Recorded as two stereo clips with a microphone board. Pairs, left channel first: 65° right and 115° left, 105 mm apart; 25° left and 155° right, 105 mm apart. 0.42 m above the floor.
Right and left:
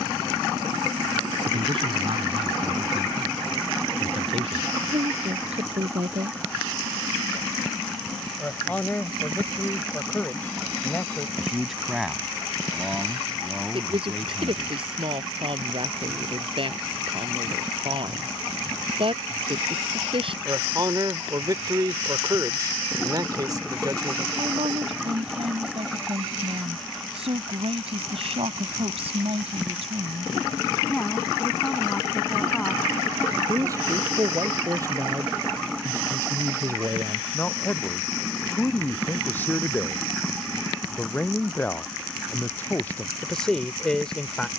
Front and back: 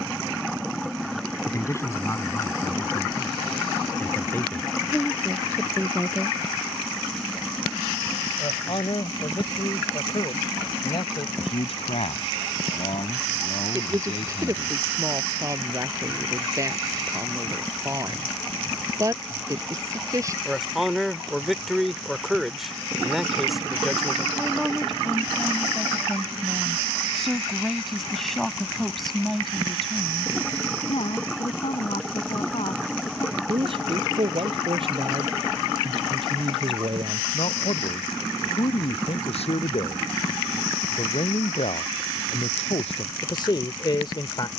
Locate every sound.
1.4 s a man speaking: 80° left; by 4.6 s 95° left
4.7 s a woman speaking: 100° left
8.4 s a man speaking: straight ahead
11.4 s a man speaking: 25° left
13.7 s a woman speaking: 145° left
20.4 s a man speaking: 115° left
24.4 s a woman speaking: 110° left
30.9 s a woman speaking: 5° left
33.5 s a man speaking: 170° left
37.3 s a man speaking: 5° left
43.2 s a man speaking: 10° left